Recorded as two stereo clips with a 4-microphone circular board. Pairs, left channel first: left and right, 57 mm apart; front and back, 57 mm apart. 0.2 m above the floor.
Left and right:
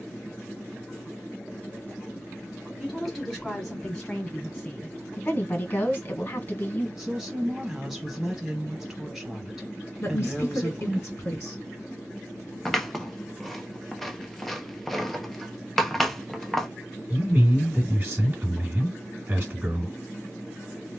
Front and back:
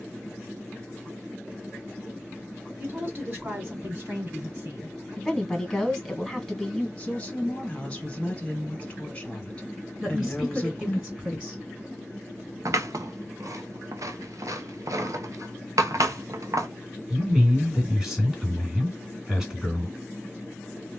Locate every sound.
2.8 s a woman speaking: 175° right, 1.5 m; by 5.0 s 135° left, 2 m
5.2 s a woman speaking: 90° left, 1.7 m
7.0 s a woman speaking: 15° right, 1.0 m
10.0 s a woman speaking: 105° left, 2.5 m
12.7 s scissors: 175° left, 0.5 m
17.1 s a man speaking: 105° right, 2.0 m